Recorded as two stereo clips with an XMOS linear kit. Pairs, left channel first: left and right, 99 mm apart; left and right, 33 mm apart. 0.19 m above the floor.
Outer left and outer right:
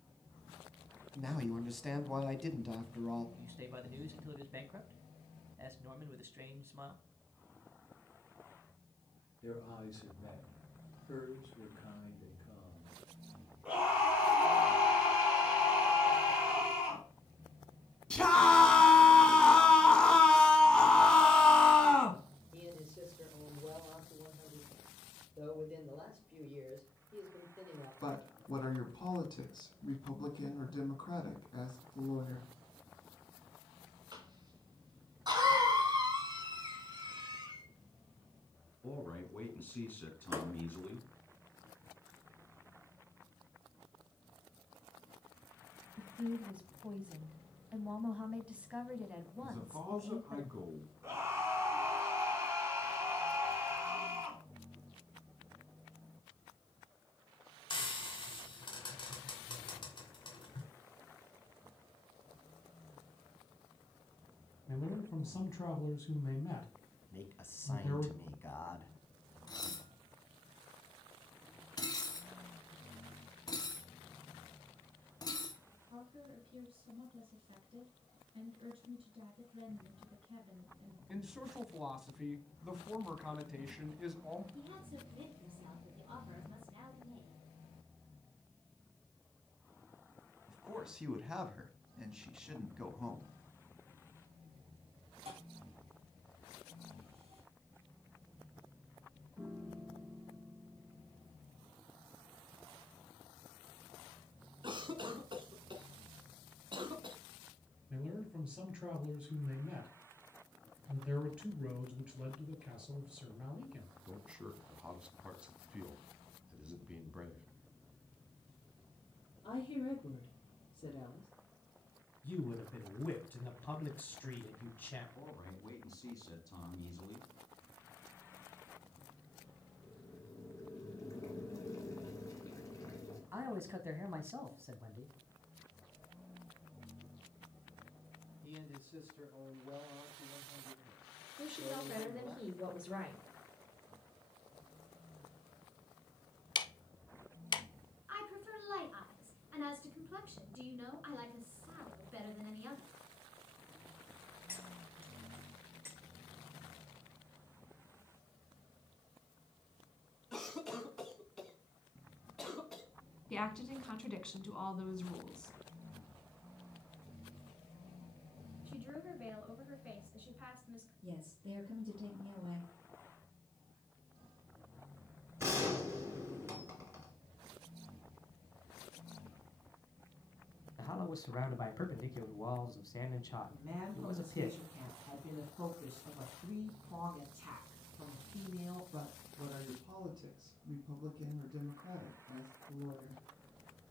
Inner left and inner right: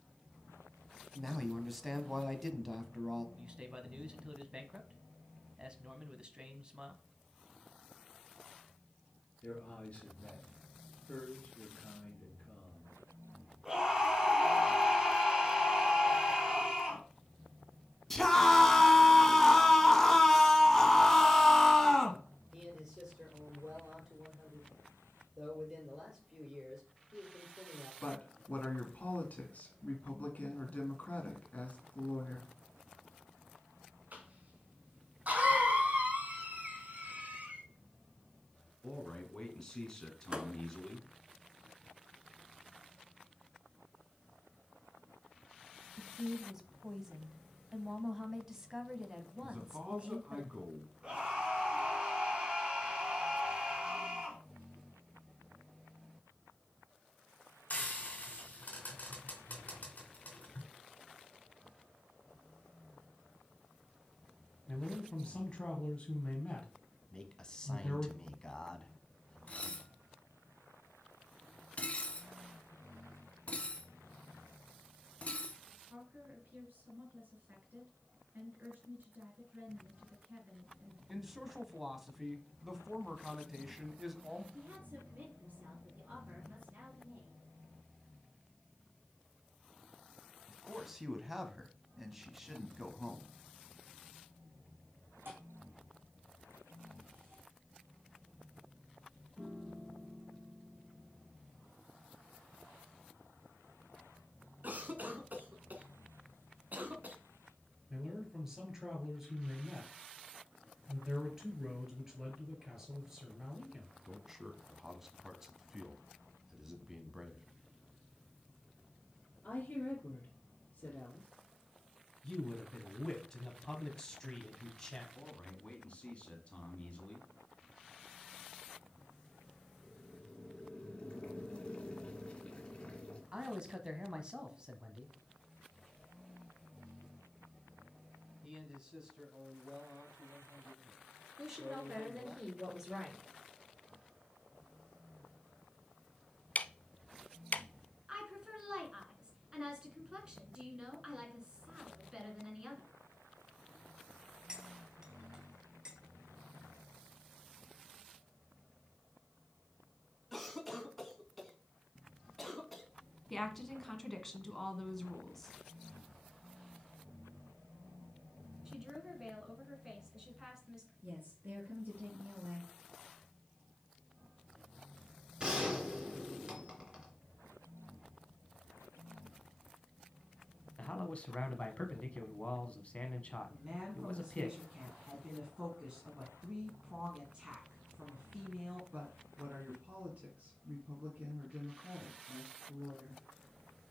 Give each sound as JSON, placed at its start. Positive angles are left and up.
{"t": 1.1, "sound": "a man speaking", "side_deg": 0, "distance_m": 1.1}
{"t": 3.4, "sound": "a man speaking", "side_deg": -25, "distance_m": 1.1}
{"t": 9.4, "sound": "a man speaking", "side_deg": 40, "distance_m": 3.0}
{"t": 13.7, "sound": "a scream", "side_deg": -15, "distance_m": 4.0}
{"t": 18.1, "sound": "a scream", "side_deg": 10, "distance_m": 1.8}
{"t": 22.5, "sound": "a man speaking", "side_deg": -10, "distance_m": 3.5}
{"t": 28.0, "sound": "a woman speaking", "side_deg": 45, "distance_m": 2.5}
{"t": 34.1, "sound": "a cough", "side_deg": -45, "distance_m": 2.0}
{"t": 38.8, "sound": "a man speaking", "side_deg": 20, "distance_m": 2.0}
{"t": 40.3, "sound": "a thud", "side_deg": -25, "distance_m": 1.1}
{"t": 46.0, "sound": "a woman speaking", "side_deg": -10, "distance_m": 1.1}
{"t": 49.4, "sound": "a man speaking", "side_deg": -30, "distance_m": 1.7}
{"t": 51.0, "sound": "a scream", "side_deg": -25, "distance_m": 2.0}
{"t": 57.7, "sound": "frying", "side_deg": 50, "distance_m": 2.5}
{"t": 64.7, "sound": "a man speaking", "side_deg": 30, "distance_m": 1.6}
{"t": 67.1, "sound": "a man speaking", "side_deg": 25, "distance_m": 1.2}
{"t": 69.5, "sound": "dishes clattering", "side_deg": 40, "distance_m": 1.4}
{"t": 75.8, "sound": "a woman speaking", "side_deg": -65, "distance_m": 3.5}
{"t": 81.1, "sound": "a man speaking", "side_deg": -5, "distance_m": 1.1}
{"t": 84.5, "sound": "a woman speaking", "side_deg": -65, "distance_m": 3.0}
{"t": 90.5, "sound": "a man speaking", "side_deg": -5, "distance_m": 1.1}
{"t": 95.2, "sound": "a thud", "side_deg": -85, "distance_m": 3.5}
{"t": 99.4, "sound": "a piano", "side_deg": -15, "distance_m": 1.4}
{"t": 104.6, "sound": "a cough", "side_deg": -50, "distance_m": 1.5}
{"t": 107.9, "sound": "a man speaking", "side_deg": -10, "distance_m": 4.0}
{"t": 114.0, "sound": "a man speaking", "side_deg": -10, "distance_m": 1.2}
{"t": 119.4, "sound": "a woman speaking", "side_deg": 55, "distance_m": 2.5}
{"t": 122.2, "sound": "a man speaking", "side_deg": 20, "distance_m": 1.4}
{"t": 125.2, "sound": "a man speaking", "side_deg": 35, "distance_m": 1.9}
{"t": 129.8, "sound": "boiling", "side_deg": 30, "distance_m": 1.9}
{"t": 133.3, "sound": "a man speaking", "side_deg": -25, "distance_m": 1.1}
{"t": 138.4, "sound": "a man speaking", "side_deg": -20, "distance_m": 1.5}
{"t": 141.4, "sound": "a woman speaking", "side_deg": -10, "distance_m": 3.5}
{"t": 146.6, "sound": "ticking", "side_deg": 50, "distance_m": 0.5}
{"t": 148.1, "sound": "a woman speaking", "side_deg": -20, "distance_m": 2.5}
{"t": 154.5, "sound": "cutlery clinking", "side_deg": -20, "distance_m": 0.8}
{"t": 160.3, "sound": "a cough", "side_deg": 5, "distance_m": 2.0}
{"t": 163.3, "sound": "a woman speaking", "side_deg": 5, "distance_m": 1.5}
{"t": 168.7, "sound": "a woman speaking", "side_deg": -15, "distance_m": 2.0}
{"t": 171.0, "sound": "a woman speaking", "side_deg": -55, "distance_m": 2.5}
{"t": 175.4, "sound": "a gunshot", "side_deg": -25, "distance_m": 2.5}
{"t": 180.8, "sound": "a man speaking", "side_deg": 35, "distance_m": 1.2}
{"t": 183.5, "sound": "a woman speaking", "side_deg": -25, "distance_m": 1.9}
{"t": 188.9, "sound": "a woman speaking", "side_deg": -50, "distance_m": 2.0}